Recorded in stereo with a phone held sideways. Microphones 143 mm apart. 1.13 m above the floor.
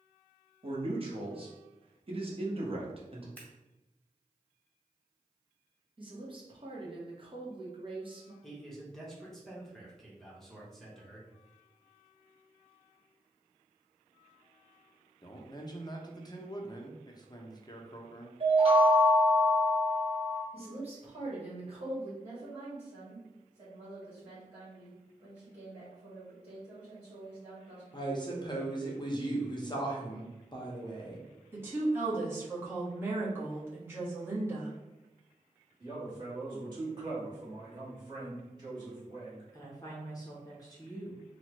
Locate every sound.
0.6 s a man speaking: 40° right (ahead or behind), 0.8 m
3.4 s scissors: 10° left (ahead or behind), 0.8 m
6.0 s a woman speaking: 35° right (ahead or behind), 0.9 m
8.4 s a man speaking: centre (ahead or behind), 1.0 m
15.2 s a man speaking: 30° left (ahead or behind), 0.5 m
18.4 s a chime: 40° right (ahead or behind), 0.9 m
20.5 s a woman speaking: 45° right (ahead or behind), 1.2 m
22.2 s a woman speaking: 20° right (ahead or behind), 1.7 m
27.9 s a woman speaking: 30° left (ahead or behind), 0.6 m
31.5 s a woman speaking: 15° right (ahead or behind), 1.0 m
35.8 s a man speaking: 30° right (ahead or behind), 1.8 m
39.5 s a woman speaking: 25° left (ahead or behind), 0.8 m